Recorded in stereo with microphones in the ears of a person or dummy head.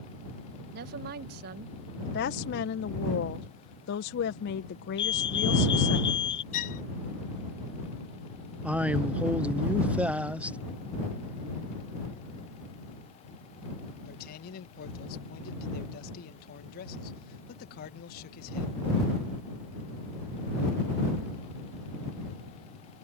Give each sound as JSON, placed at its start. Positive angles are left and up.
{"t": 0.7, "sound": "a woman speaking", "side_deg": -55}
{"t": 2.0, "sound": "a woman speaking", "side_deg": 70}
{"t": 5.0, "sound": "a fire alarm", "side_deg": 30}
{"t": 6.5, "sound": "a violin", "side_deg": 50}
{"t": 8.6, "sound": "a man speaking", "side_deg": -5}
{"t": 14.1, "sound": "a man speaking", "side_deg": 60}